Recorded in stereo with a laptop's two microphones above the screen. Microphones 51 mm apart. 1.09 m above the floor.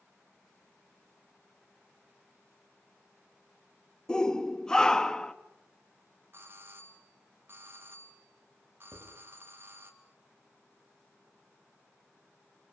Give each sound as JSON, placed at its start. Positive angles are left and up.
{"t": 4.1, "sound": "a shout", "side_deg": 15, "distance_m": 1.5}
{"t": 6.3, "sound": "a doorbell", "side_deg": -45, "distance_m": 1.7}
{"t": 8.9, "sound": "writing", "side_deg": -55, "distance_m": 7.5}